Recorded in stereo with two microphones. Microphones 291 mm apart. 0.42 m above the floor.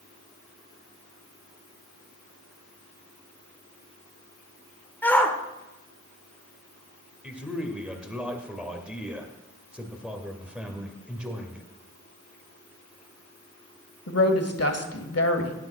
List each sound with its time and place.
5.0 s a shout: 5° left (ahead or behind), 1.2 m
7.2 s a man speaking: 5° right (ahead or behind), 1.9 m
14.1 s a woman speaking: 55° left (ahead or behind), 1.6 m